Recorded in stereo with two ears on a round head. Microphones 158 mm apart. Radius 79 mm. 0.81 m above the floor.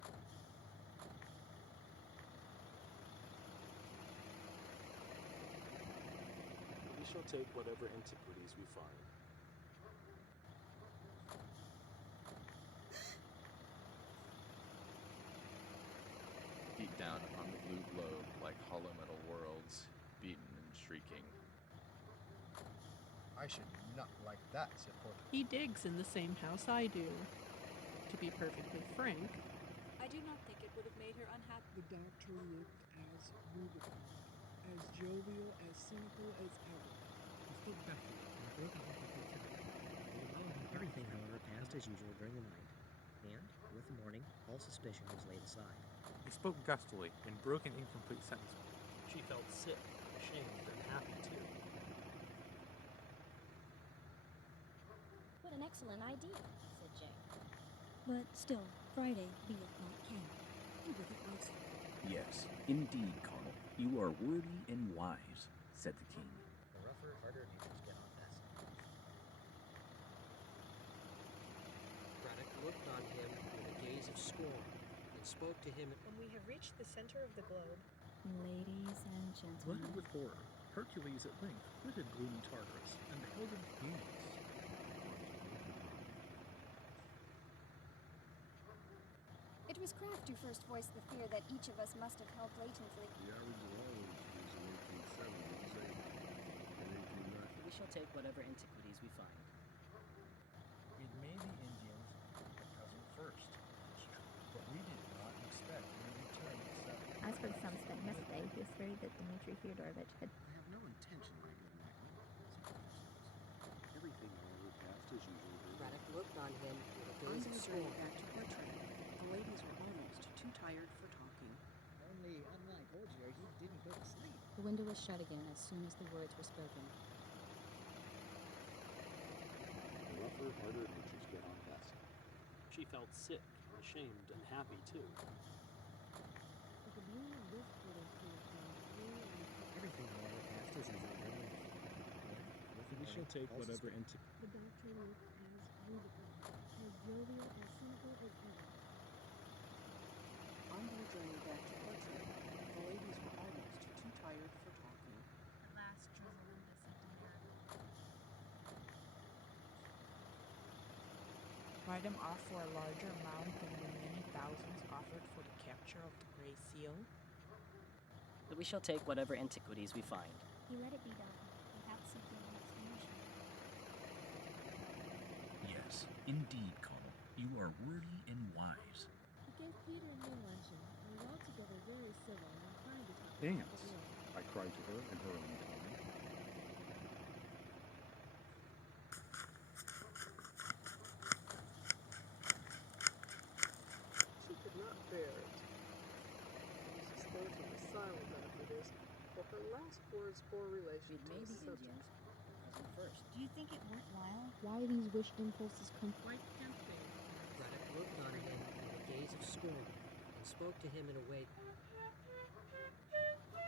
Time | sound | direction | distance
6.9 | a man speaking | 25° right (ahead or behind) | ?
12.9 | a gasp | 65° right (ahead or behind) | ?
16.8 | a man speaking | 5° right (ahead or behind) | ?
23.4 | a man speaking | 5° right (ahead or behind) | ?
25.3 | a woman speaking | 45° left (ahead or behind) | ?
30.0 | a woman speaking | 40° left (ahead or behind) | ?
31.7 | a woman speaking | 55° right (ahead or behind) | ?
37.5 | a man speaking | 50° right (ahead or behind) | ?
40.7 | a man speaking | 5° right (ahead or behind) | ?
46.2 | a man speaking | 15° left (ahead or behind) | ?
49.1 | a man speaking | 80° left | ?
55.4 | a woman speaking | 25° right (ahead or behind) | ?
58.1 | a woman speaking | 30° left (ahead or behind) | ?
59.8 | a woman speaking | 30° right (ahead or behind) | ?
62.0 | a man speaking | 15° left (ahead or behind) | ?
66.7 | a man speaking | 80° right | ?
72.2 | a man speaking | 60° left (ahead or behind) | ?
76.0 | a woman speaking | 45° right (ahead or behind) | ?
78.2 | a woman speaking | 30° left (ahead or behind) | ?
79.6 | a man speaking | 10° left (ahead or behind) | ?
83.8 | a man speaking | 30° right (ahead or behind) | ?
89.7 | a woman speaking | 30° left (ahead or behind) | ?
93.2 | a man speaking | 75° right (ahead or behind) | ?
97.6 | a man speaking | 55° right (ahead or behind) | ?
101.0 | a man speaking | 10° left (ahead or behind) | ?
107.2 | a woman speaking | 10° left (ahead or behind) | ?
110.4 | a man speaking | 65° right (ahead or behind) | ?
113.9 | a man speaking | 65° left (ahead or behind) | ?
115.8 | a man speaking | 20° right (ahead or behind) | ?
117.3 | a woman speaking | 75° right (ahead or behind) | ?
122.0 | a man speaking | 40° right (ahead or behind) | ?
124.6 | a woman speaking | 25° right (ahead or behind) | ?
130.1 | a man speaking | 35° left (ahead or behind) | ?
132.7 | a man speaking | 40° left (ahead or behind) | ?
136.8 | a woman speaking | 25° right (ahead or behind) | ?
139.8 | a man speaking | 15° right (ahead or behind) | ?
142.9 | a man speaking | 35° left (ahead or behind) | ?
144.4 | a woman speaking | 80° right | ?
150.7 | a woman speaking | 20° right (ahead or behind) | ?
155.6 | a woman speaking | 80° right | ?
161.9 | a woman speaking | 5° left (ahead or behind) | ?
168.5 | a man speaking | 5° right (ahead or behind) | ?
170.7 | a woman speaking | 45° right (ahead or behind) | ?
175.6 | a man speaking | 80° right | ?
179.5 | a woman speaking | 25° right (ahead or behind) | ?
183.4 | a man speaking | 5° left (ahead or behind) | ?
189.1 | scissors | 15° left (ahead or behind) | ?
194.4 | a woman speaking | 20° right (ahead or behind) | ?
201.1 | a man speaking | 50° right (ahead or behind) | ?
203.3 | a woman speaking | 40° right (ahead or behind) | ?
204.6 | a woman speaking | 20° right (ahead or behind) | ?
206.2 | a woman speaking | 80° right | ?
207.6 | a man speaking | 70° right (ahead or behind) | ?
211.6 | a flute | 40° right (ahead or behind) | ?